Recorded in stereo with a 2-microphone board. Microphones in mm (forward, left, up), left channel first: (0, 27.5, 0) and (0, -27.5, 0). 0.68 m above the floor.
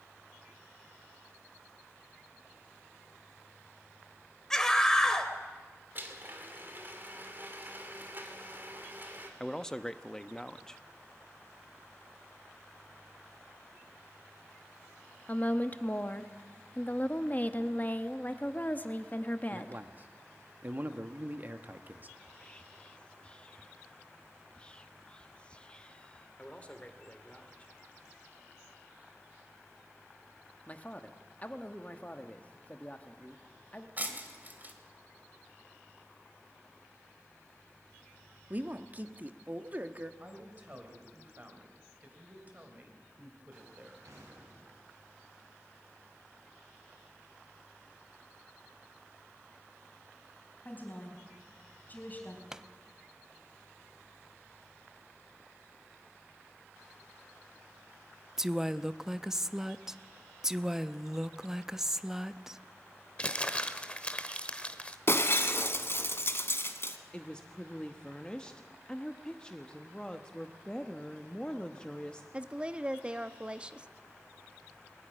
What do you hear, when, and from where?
4.5 s a scream: 10° left (ahead or behind), 2.5 m
6.0 s a blender: 40° right (ahead or behind), 2 m
9.4 s a man speaking: 10° left (ahead or behind), 0.5 m
15.3 s a woman speaking: 30° left (ahead or behind), 0.9 m
19.5 s a man speaking: 35° right (ahead or behind), 0.9 m
22.2 s whispering: 20° left (ahead or behind), 0.6 m
26.4 s a man speaking: 25° left (ahead or behind), 2 m
30.7 s a man speaking: 30° left (ahead or behind), 1.2 m
34.0 s breaking glass: 35° right (ahead or behind), 2 m
38.5 s a woman speaking: 30° right (ahead or behind), 1.0 m
40.2 s a woman speaking: 35° right (ahead or behind), 2.5 m
44.0 s an explosion: 70° right (ahead or behind), 7 m
50.6 s a woman speaking: 35° left (ahead or behind), 4.5 m
52.5 s a pop: 10° right (ahead or behind), 0.7 m
58.4 s a woman speaking: 10° right (ahead or behind), 0.5 m
63.2 s crumpling: 25° left (ahead or behind), 1.1 m
65.1 s breaking glass: 50° left (ahead or behind), 1.3 m
67.1 s a woman speaking: 15° left (ahead or behind), 1.0 m
72.3 s a woman speaking: 20° right (ahead or behind), 0.7 m